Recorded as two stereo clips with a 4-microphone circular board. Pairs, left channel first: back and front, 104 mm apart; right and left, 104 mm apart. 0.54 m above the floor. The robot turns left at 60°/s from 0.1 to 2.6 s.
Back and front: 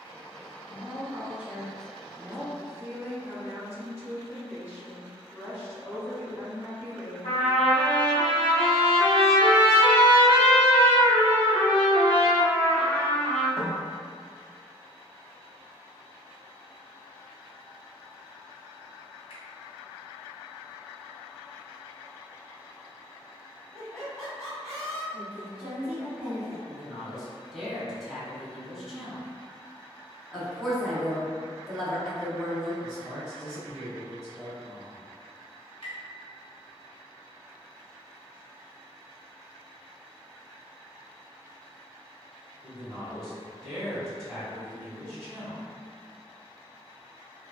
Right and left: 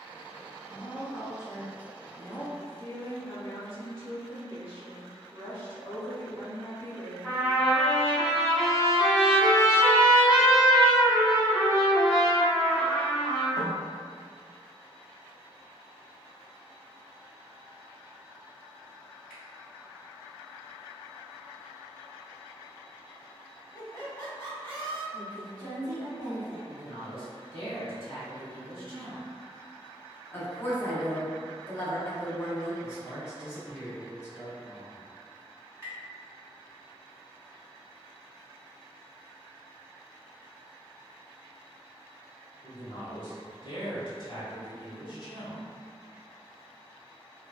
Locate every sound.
0.7 s a woman speaking: 25° right, 0.7 m; by 2.5 s 130° right, 0.7 m
2.6 s a woman speaking: 95° left, 1.3 m; by 7.1 s 90° left, 1.3 m
7.2 s a trumpet: 175° left, 1.4 m
13.6 s knocking: 130° right, 0.6 m
19.3 s a finger snap: 170° left, 1.4 m
23.7 s laughter: 95° left, 1.7 m
25.1 s a woman speaking: 75° left, 1.5 m
26.7 s a man speaking: 90° left, 1.5 m
30.3 s a woman speaking: 95° right, 0.6 m
32.8 s a man speaking: 150° left, 0.7 m
35.8 s tapping: 150° left, 0.9 m
42.6 s a man speaking: 85° right, 0.9 m